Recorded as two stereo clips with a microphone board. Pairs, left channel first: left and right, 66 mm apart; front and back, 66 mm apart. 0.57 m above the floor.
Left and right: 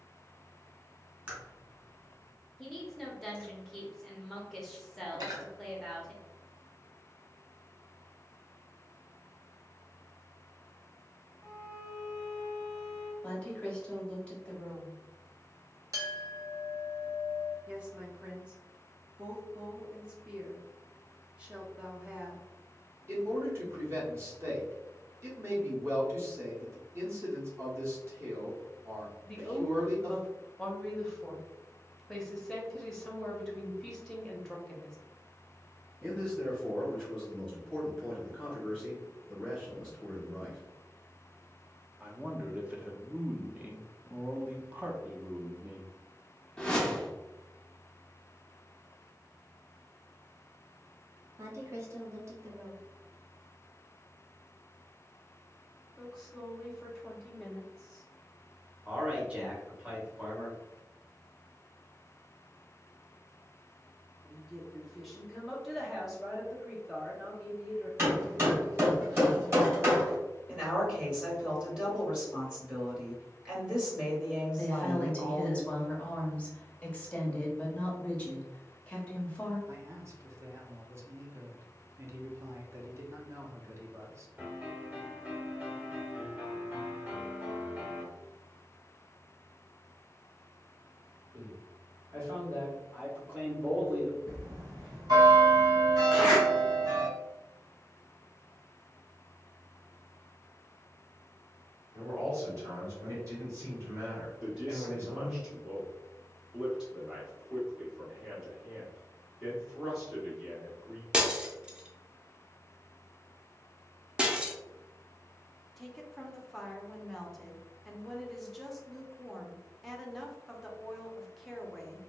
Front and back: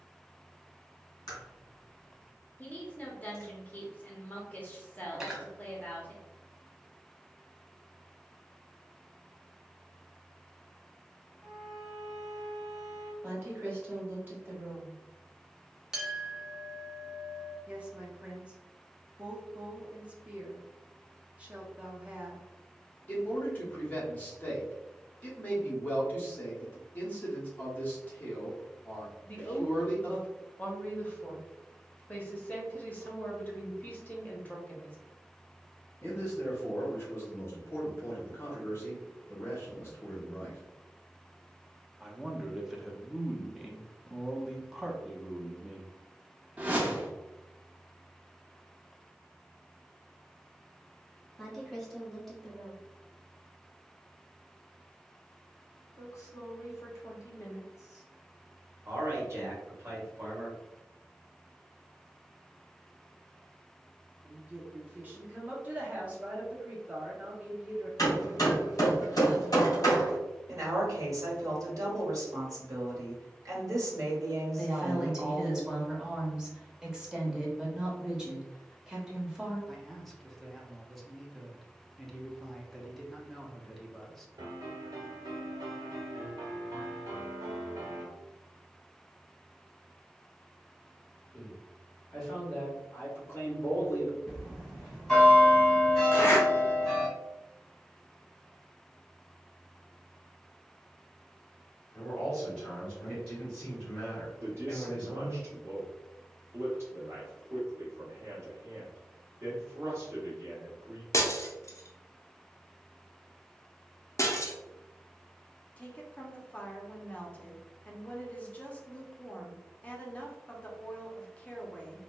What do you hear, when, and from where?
1.3 s a crack: 25° right, 1.9 m
2.6 s a woman speaking: 10° left, 0.7 m
5.1 s cutlery clinking: 95° right, 1.4 m
11.4 s a violin: 90° right, 1.8 m
13.2 s a woman speaking: 150° left, 1.3 m
15.9 s a clink: 100° right, 1.0 m
17.7 s a woman speaking: 135° right, 0.8 m
23.1 s a man speaking: 60° right, 1.3 m
29.3 s a woman speaking: 15° left, 0.9 m
36.0 s a man speaking: 15° right, 1.3 m
42.0 s a man speaking: 100° right, 0.6 m
46.6 s a whoosh: 145° left, 0.7 m
51.4 s a woman speaking: 85° right, 1.1 m
56.0 s a woman speaking: 15° right, 1.6 m
58.9 s a man speaking: 155° right, 1.6 m
64.2 s a woman speaking: 170° right, 1.1 m
68.0 s hammering: 40° right, 2.0 m
70.5 s a woman speaking: 160° right, 1.5 m
74.6 s a woman speaking: 115° left, 0.9 m
79.7 s a man speaking: 85° right, 0.8 m
84.4 s a piano: 155° right, 1.2 m
91.3 s a man speaking: 80° right, 1.6 m
92.9 s a man speaking: 40° right, 1.3 m
94.3 s a bell: 80° right, 1.7 m
96.1 s a zipper: 15° right, 1.3 m
101.9 s a man speaking: 75° right, 1.9 m
104.4 s a man speaking: 165° right, 1.1 m
111.1 s breaking glass: 20° right, 0.6 m
115.8 s a woman speaking: straight ahead, 0.6 m